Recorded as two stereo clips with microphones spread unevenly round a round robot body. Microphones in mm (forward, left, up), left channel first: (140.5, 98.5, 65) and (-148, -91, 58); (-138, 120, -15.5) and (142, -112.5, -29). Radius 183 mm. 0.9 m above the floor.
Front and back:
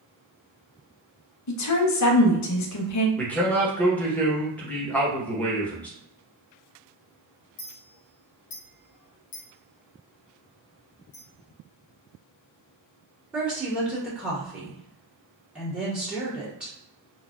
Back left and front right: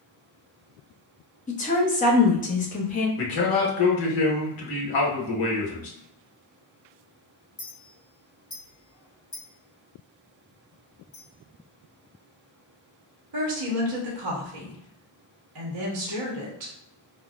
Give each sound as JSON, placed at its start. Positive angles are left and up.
{"t": 1.5, "sound": "a woman speaking", "azimuth_deg": 70, "distance_m": 0.8}
{"t": 3.2, "sound": "a man speaking", "azimuth_deg": 120, "distance_m": 1.2}
{"t": 7.6, "sound": "a clink", "azimuth_deg": 60, "distance_m": 1.6}
{"t": 13.3, "sound": "a woman speaking", "azimuth_deg": -60, "distance_m": 1.0}